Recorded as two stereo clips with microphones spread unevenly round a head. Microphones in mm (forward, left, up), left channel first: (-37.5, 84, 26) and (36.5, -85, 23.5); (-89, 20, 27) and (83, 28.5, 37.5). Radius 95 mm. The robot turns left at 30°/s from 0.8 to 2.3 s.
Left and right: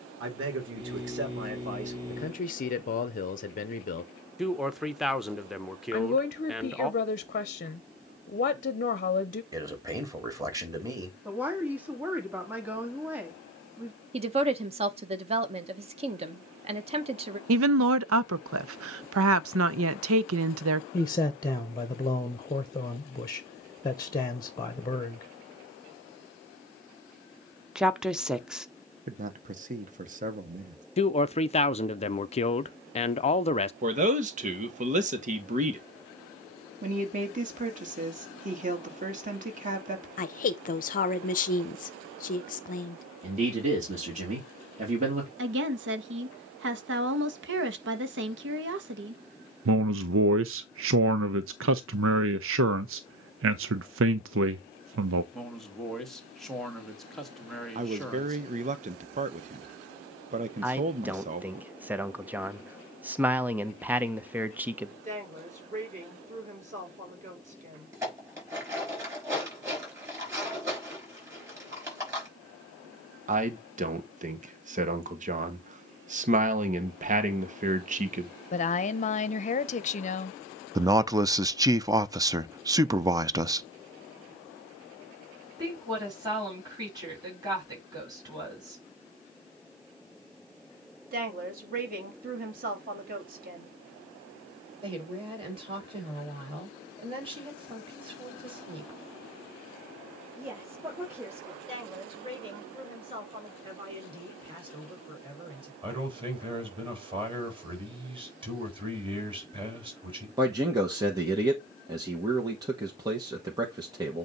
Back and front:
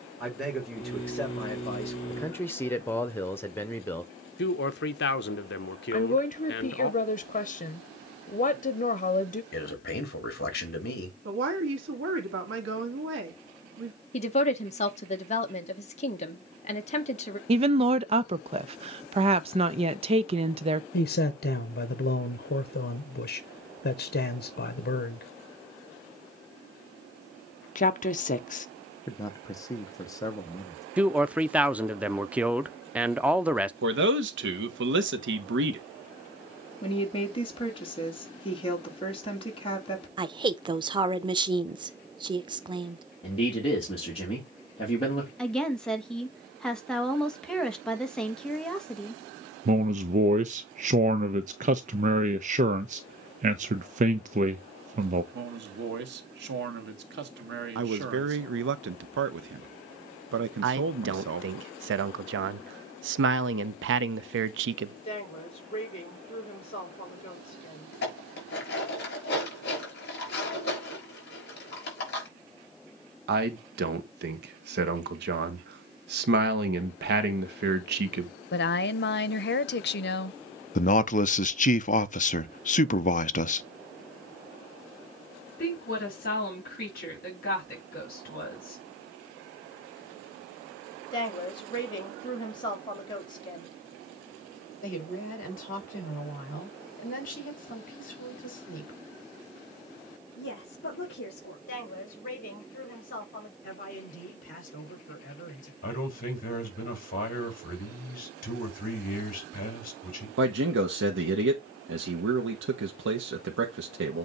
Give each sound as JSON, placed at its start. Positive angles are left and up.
{"t": 0.2, "sound": "a man speaking", "azimuth_deg": -85, "distance_m": 2.5}
{"t": 2.1, "sound": "a man speaking", "azimuth_deg": 120, "distance_m": 0.7}
{"t": 4.4, "sound": "a man speaking", "azimuth_deg": -155, "distance_m": 0.9}
{"t": 5.9, "sound": "a woman speaking", "azimuth_deg": 155, "distance_m": 0.8}
{"t": 9.5, "sound": "a man speaking", "azimuth_deg": -140, "distance_m": 2.5}
{"t": 11.2, "sound": "a woman speaking", "azimuth_deg": 15, "distance_m": 2.0}
{"t": 14.1, "sound": "a woman speaking", "azimuth_deg": -125, "distance_m": 1.0}
{"t": 17.5, "sound": "a woman speaking", "azimuth_deg": -60, "distance_m": 0.6}
{"t": 20.9, "sound": "a man speaking", "azimuth_deg": -175, "distance_m": 0.8}
{"t": 27.8, "sound": "a woman speaking", "azimuth_deg": -150, "distance_m": 0.8}
{"t": 29.1, "sound": "a man speaking", "azimuth_deg": -110, "distance_m": 1.1}
{"t": 31.0, "sound": "a man speaking", "azimuth_deg": 85, "distance_m": 0.6}
{"t": 33.8, "sound": "a man speaking", "azimuth_deg": -15, "distance_m": 1.3}
{"t": 36.8, "sound": "a woman speaking", "azimuth_deg": -115, "distance_m": 2.5}
{"t": 40.2, "sound": "a woman speaking", "azimuth_deg": 65, "distance_m": 0.9}
{"t": 43.2, "sound": "a man speaking", "azimuth_deg": -120, "distance_m": 2.0}
{"t": 45.4, "sound": "a woman speaking", "azimuth_deg": -90, "distance_m": 1.3}
{"t": 49.6, "sound": "a man speaking", "azimuth_deg": -50, "distance_m": 0.5}
{"t": 55.3, "sound": "a man speaking", "azimuth_deg": 25, "distance_m": 1.7}
{"t": 57.8, "sound": "a man speaking", "azimuth_deg": -15, "distance_m": 0.6}
{"t": 60.6, "sound": "a man speaking", "azimuth_deg": 15, "distance_m": 0.7}
{"t": 65.0, "sound": "a woman speaking", "azimuth_deg": -120, "distance_m": 5.5}
{"t": 67.9, "sound": "dishes clattering", "azimuth_deg": -140, "distance_m": 5.0}
{"t": 73.3, "sound": "a man speaking", "azimuth_deg": -20, "distance_m": 1.2}
{"t": 78.5, "sound": "a woman speaking", "azimuth_deg": 165, "distance_m": 0.7}
{"t": 80.8, "sound": "a man speaking", "azimuth_deg": -135, "distance_m": 0.6}
{"t": 85.6, "sound": "a woman speaking", "azimuth_deg": -135, "distance_m": 4.0}
{"t": 91.1, "sound": "a woman speaking", "azimuth_deg": -110, "distance_m": 3.0}
{"t": 94.8, "sound": "a woman speaking", "azimuth_deg": -130, "distance_m": 4.5}
{"t": 100.4, "sound": "a woman speaking", "azimuth_deg": -145, "distance_m": 4.5}
{"t": 101.7, "sound": "a woman speaking", "azimuth_deg": -130, "distance_m": 4.0}
{"t": 103.6, "sound": "a man speaking", "azimuth_deg": -130, "distance_m": 4.5}
{"t": 105.8, "sound": "a man speaking", "azimuth_deg": -130, "distance_m": 4.0}
{"t": 110.4, "sound": "a man speaking", "azimuth_deg": 5, "distance_m": 1.2}